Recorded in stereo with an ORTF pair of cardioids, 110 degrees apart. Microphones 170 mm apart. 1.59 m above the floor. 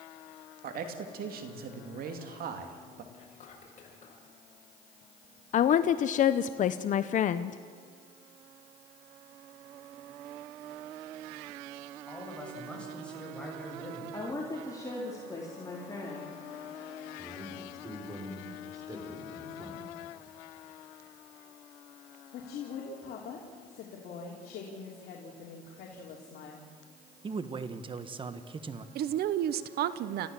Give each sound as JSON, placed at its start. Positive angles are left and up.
{"t": 0.6, "sound": "a man speaking", "azimuth_deg": -60, "distance_m": 2.5}
{"t": 3.1, "sound": "whispering", "azimuth_deg": 45, "distance_m": 6.5}
{"t": 5.5, "sound": "a woman speaking", "azimuth_deg": 50, "distance_m": 0.8}
{"t": 12.1, "sound": "a man speaking", "azimuth_deg": 5, "distance_m": 7.5}
{"t": 14.1, "sound": "a woman speaking", "azimuth_deg": 20, "distance_m": 3.5}
{"t": 17.2, "sound": "a man speaking", "azimuth_deg": -20, "distance_m": 6.5}
{"t": 22.3, "sound": "a woman speaking", "azimuth_deg": 70, "distance_m": 3.0}
{"t": 27.2, "sound": "a man speaking", "azimuth_deg": -30, "distance_m": 1.5}
{"t": 28.9, "sound": "a woman speaking", "azimuth_deg": -70, "distance_m": 1.0}